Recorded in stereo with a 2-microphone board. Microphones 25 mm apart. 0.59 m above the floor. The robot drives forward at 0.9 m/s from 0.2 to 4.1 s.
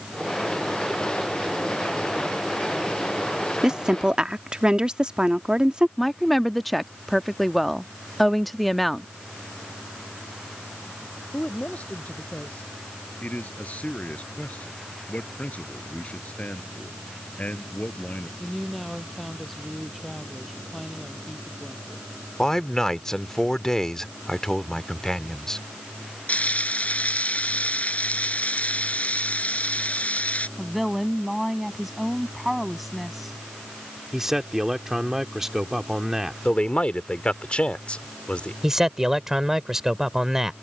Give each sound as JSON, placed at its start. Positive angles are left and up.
{"t": 3.6, "sound": "a woman speaking", "side_deg": -35}
{"t": 6.0, "sound": "a woman speaking", "side_deg": 5}
{"t": 11.3, "sound": "a woman speaking", "side_deg": 75}
{"t": 13.2, "sound": "a man speaking", "side_deg": 80}
{"t": 18.4, "sound": "a woman speaking", "side_deg": 5}
{"t": 22.4, "sound": "a man speaking", "side_deg": 25}
{"t": 26.3, "sound": "frying", "side_deg": 75}
{"t": 30.6, "sound": "a woman speaking", "side_deg": -5}
{"t": 34.1, "sound": "a man speaking", "side_deg": -15}
{"t": 36.5, "sound": "a man speaking", "side_deg": 55}
{"t": 38.6, "sound": "a man speaking", "side_deg": -20}